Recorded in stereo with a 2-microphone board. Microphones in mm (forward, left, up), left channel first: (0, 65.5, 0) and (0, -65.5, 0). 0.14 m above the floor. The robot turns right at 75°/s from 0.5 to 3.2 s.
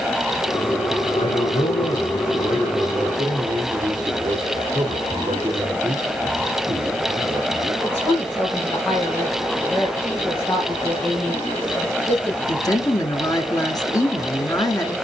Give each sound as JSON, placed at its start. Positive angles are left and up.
{"t": 1.1, "sound": "a man speaking", "azimuth_deg": 55, "distance_m": 4.5}
{"t": 7.8, "sound": "a woman speaking", "side_deg": 10, "distance_m": 4.5}
{"t": 12.5, "sound": "a woman speaking", "side_deg": 30, "distance_m": 1.9}